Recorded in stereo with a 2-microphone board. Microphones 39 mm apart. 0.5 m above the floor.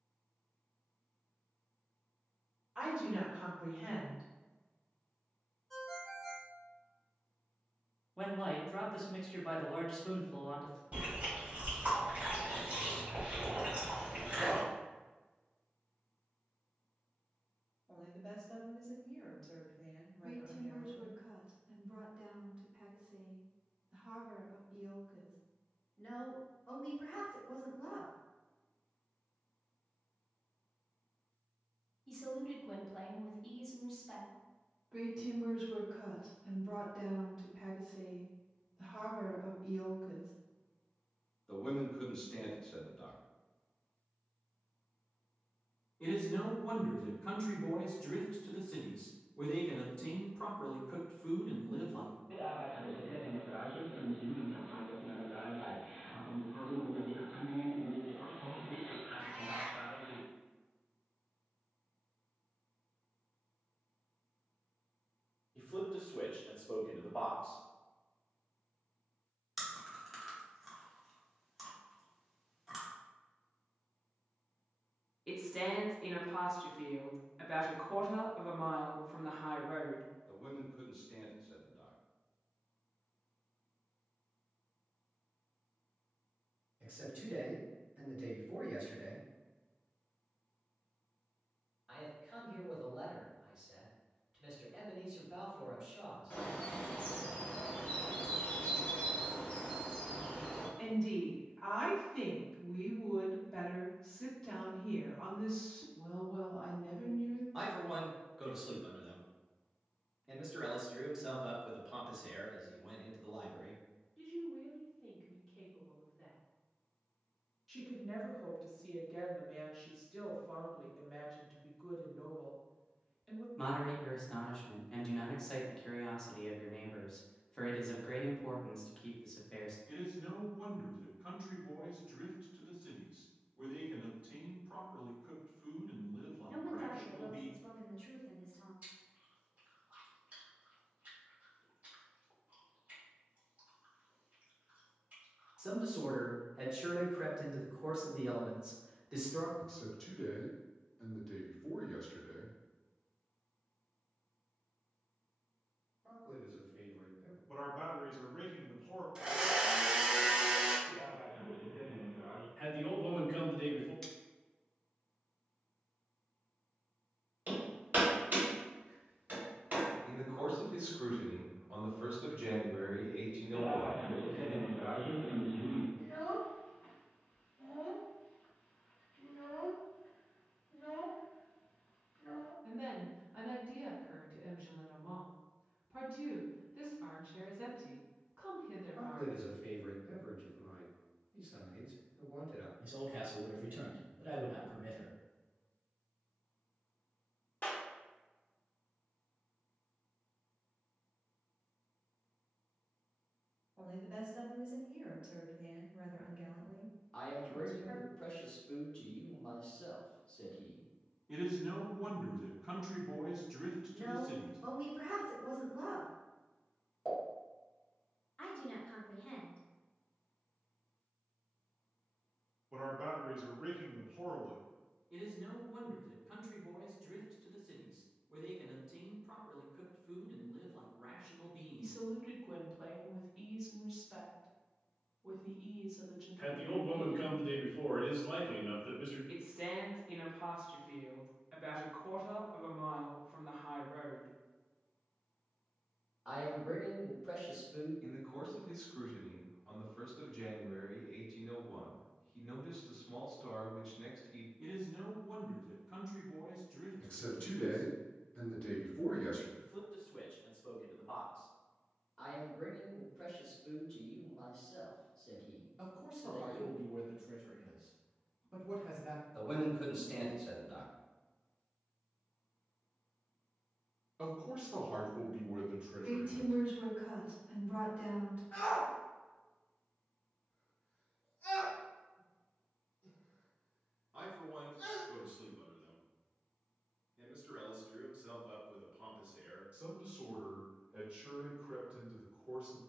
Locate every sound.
2.8 s a woman speaking: 25° right (ahead or behind), 1.7 m
5.7 s a ringtone: 5° left (ahead or behind), 0.8 m
8.2 s a man speaking: 15° left (ahead or behind), 0.7 m
10.9 s chewing: 40° right (ahead or behind), 1.7 m
17.9 s a woman speaking: 5° left (ahead or behind), 1.0 m
20.2 s a woman speaking: 30° right (ahead or behind), 0.7 m
26.0 s a woman speaking: 30° left (ahead or behind), 1.1 m
32.1 s a woman speaking: 5° left (ahead or behind), 1.1 m
34.9 s a woman speaking: 15° right (ahead or behind), 0.8 m
41.5 s a man speaking: 20° left (ahead or behind), 0.7 m
46.0 s a man speaking: 30° left (ahead or behind), 1.0 m
52.3 s a man speaking: 5° right (ahead or behind), 1.1 m
59.2 s a cat meowing: 65° right (ahead or behind), 1.0 m
65.5 s a man speaking: 20° left (ahead or behind), 1.0 m
69.6 s chewing: 5° right (ahead or behind), 0.7 m
75.3 s a woman speaking: centre (ahead or behind), 0.6 m
80.3 s a man speaking: centre (ahead or behind), 1.1 m
86.8 s a man speaking: 45° right (ahead or behind), 1.6 m
91.9 s a man speaking: 20° right (ahead or behind), 1.5 m
96.3 s a bird: 50° left (ahead or behind), 1.1 m
100.8 s a woman speaking: 15° left (ahead or behind), 1.0 m
106.0 s a woman speaking: 50° left (ahead or behind), 0.9 m
107.5 s a man speaking: 10° right (ahead or behind), 0.7 m
114.2 s a woman speaking: 5° left (ahead or behind), 0.8 m
117.7 s a woman speaking: centre (ahead or behind), 0.8 m
123.6 s a man speaking: 15° left (ahead or behind), 0.6 m
129.9 s a man speaking: 40° right (ahead or behind), 1.7 m
136.5 s a woman speaking: 25° left (ahead or behind), 1.2 m
138.8 s chewing: 50° right (ahead or behind), 1.3 m
145.6 s a man speaking: 20° right (ahead or behind), 0.9 m
149.6 s a man speaking: 10° left (ahead or behind), 0.8 m
156.0 s a man speaking: 35° right (ahead or behind), 1.6 m
157.5 s a man speaking: 10° left (ahead or behind), 0.7 m
159.2 s a blender: 30° right (ahead or behind), 0.5 m
160.9 s a man speaking: 40° left (ahead or behind), 1.1 m
162.6 s a man speaking: 15° left (ahead or behind), 1.4 m
164.0 s scissors: 15° left (ahead or behind), 0.6 m
167.5 s hammering: 55° right (ahead or behind), 1.2 m
170.1 s a man speaking: 50° right (ahead or behind), 1.3 m
173.5 s a man speaking: centre (ahead or behind), 0.7 m
176.0 s a child speaking: 70° left (ahead or behind), 0.7 m
182.6 s a woman speaking: 45° right (ahead or behind), 1.8 m
188.9 s a man speaking: 25° right (ahead or behind), 1.7 m
192.8 s a man speaking: 50° right (ahead or behind), 1.3 m
197.6 s a clap: 45° left (ahead or behind), 0.7 m
203.8 s a woman speaking: 30° right (ahead or behind), 0.9 m
207.1 s a man speaking: 25° left (ahead or behind), 0.8 m
211.3 s a man speaking: 10° right (ahead or behind), 0.9 m
213.9 s a woman speaking: 30° right (ahead or behind), 1.2 m
217.1 s a pop: centre (ahead or behind), 1.4 m
218.4 s a woman speaking: 30° left (ahead or behind), 0.7 m
222.7 s a man speaking: 25° right (ahead or behind), 0.7 m
225.1 s a man speaking: 15° right (ahead or behind), 1.4 m
231.8 s a woman speaking: 5° right (ahead or behind), 1.1 m
236.4 s a man speaking: 25° left (ahead or behind), 1.1 m
239.3 s a woman speaking: 20° right (ahead or behind), 0.9 m
246.2 s a man speaking: 10° right (ahead or behind), 1.5 m
248.0 s a man speaking: centre (ahead or behind), 0.9 m
254.6 s a man speaking: 10° right (ahead or behind), 0.8 m
257.0 s a man speaking: 35° left (ahead or behind), 1.4 m
259.6 s a man speaking: 35° left (ahead or behind), 1.2 m
262.2 s a man speaking: 10° left (ahead or behind), 1.1 m
265.8 s a man speaking: 20° right (ahead or behind), 0.7 m
269.3 s a man speaking: 10° right (ahead or behind), 1.1 m
274.2 s a man speaking: 25° right (ahead or behind), 0.9 m
276.0 s a woman speaking: 45° right (ahead or behind), 1.6 m
278.5 s a shout: 45° left (ahead or behind), 1.2 m
284.1 s a man speaking: 30° right (ahead or behind), 1.8 m
289.7 s a man speaking: 30° right (ahead or behind), 1.1 m